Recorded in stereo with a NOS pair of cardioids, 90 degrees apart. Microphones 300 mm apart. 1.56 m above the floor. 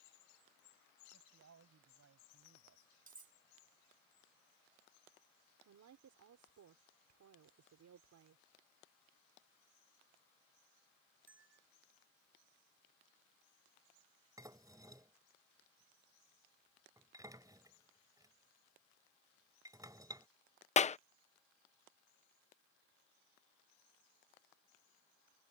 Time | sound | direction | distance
1.1 | a man speaking | 55° right | ?
3.1 | cutlery clinking | 30° right | ?
5.7 | a woman speaking | 65° right | ?
11.3 | a bell | 55° right | ?
14.4 | dishes clattering | 10° right | ?
20.8 | a clap | 20° left | ?